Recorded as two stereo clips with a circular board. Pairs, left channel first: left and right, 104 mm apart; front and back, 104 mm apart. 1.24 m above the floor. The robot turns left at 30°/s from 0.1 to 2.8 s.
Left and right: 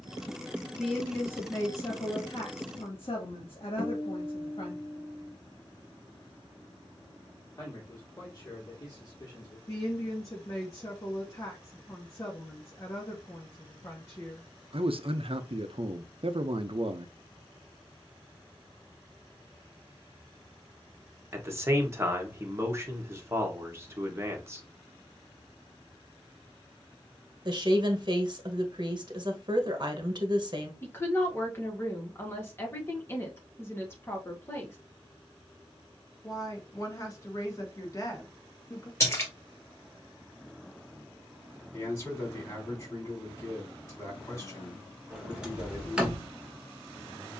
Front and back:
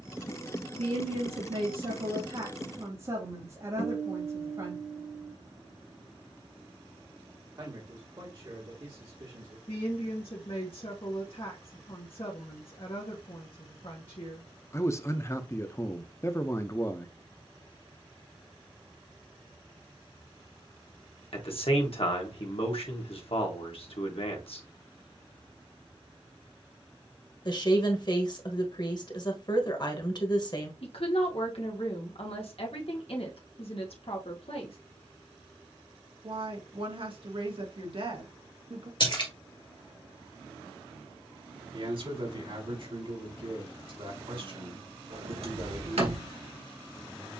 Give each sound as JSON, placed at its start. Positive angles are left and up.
{"t": 0.8, "sound": "a woman speaking", "azimuth_deg": -170, "distance_m": 2.0}
{"t": 3.8, "sound": "a guitar", "azimuth_deg": -5, "distance_m": 1.1}
{"t": 7.6, "sound": "a man speaking", "azimuth_deg": 140, "distance_m": 1.9}
{"t": 9.7, "sound": "a woman speaking", "azimuth_deg": 35, "distance_m": 1.1}
{"t": 14.7, "sound": "a man speaking", "azimuth_deg": -65, "distance_m": 0.6}
{"t": 21.3, "sound": "a man speaking", "azimuth_deg": -25, "distance_m": 1.3}
{"t": 27.4, "sound": "a woman speaking", "azimuth_deg": -45, "distance_m": 1.2}
{"t": 30.8, "sound": "a woman speaking", "azimuth_deg": 25, "distance_m": 1.6}
{"t": 36.2, "sound": "a woman speaking", "azimuth_deg": 145, "distance_m": 1.5}
{"t": 39.0, "sound": "a splash", "azimuth_deg": 30, "distance_m": 1.8}
{"t": 41.7, "sound": "a man speaking", "azimuth_deg": 150, "distance_m": 3.5}
{"t": 45.1, "sound": "a sliding door", "azimuth_deg": -170, "distance_m": 1.4}